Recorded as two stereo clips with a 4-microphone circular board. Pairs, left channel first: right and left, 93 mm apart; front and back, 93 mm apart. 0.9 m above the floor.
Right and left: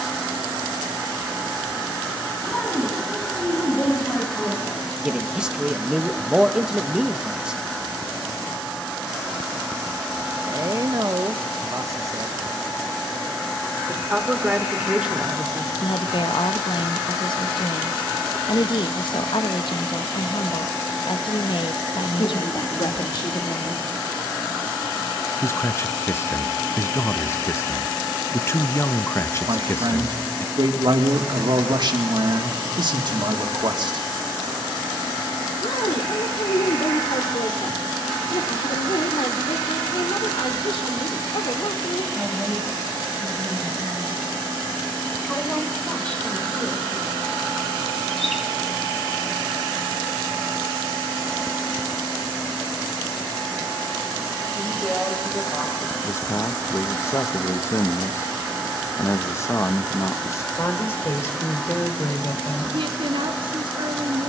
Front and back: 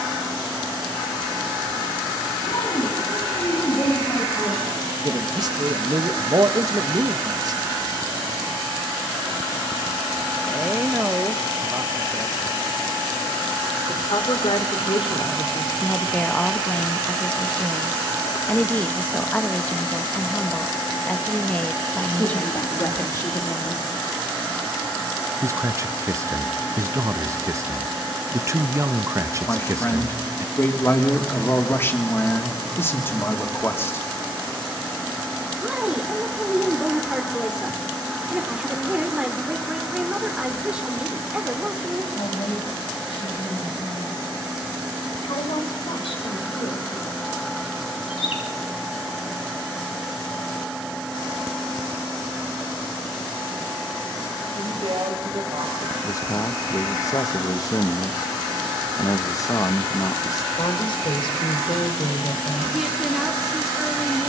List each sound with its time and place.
2.4 s a woman speaking: 25° right, 8.5 m
5.0 s a man speaking: 170° left, 1.3 m
10.4 s a man speaking: 115° left, 1.1 m
13.9 s a woman speaking: 15° left, 2.5 m
15.8 s a woman speaking: 75° right, 0.7 m
22.2 s a woman speaking: 55° right, 1.6 m
25.4 s a man speaking: 135° right, 0.7 m
29.4 s a man speaking: 60° left, 2.5 m
35.6 s a woman speaking: 105° right, 3 m
42.1 s a woman speaking: 20° left, 4.5 m
45.2 s a woman speaking: 10° right, 4.5 m
48.1 s a bird: straight ahead, 4.5 m
54.5 s a woman speaking: 170° right, 5 m
56.0 s a man speaking: 40° right, 0.9 m
60.5 s a woman speaking: 25° right, 3.5 m
62.7 s a woman speaking: 95° left, 1.4 m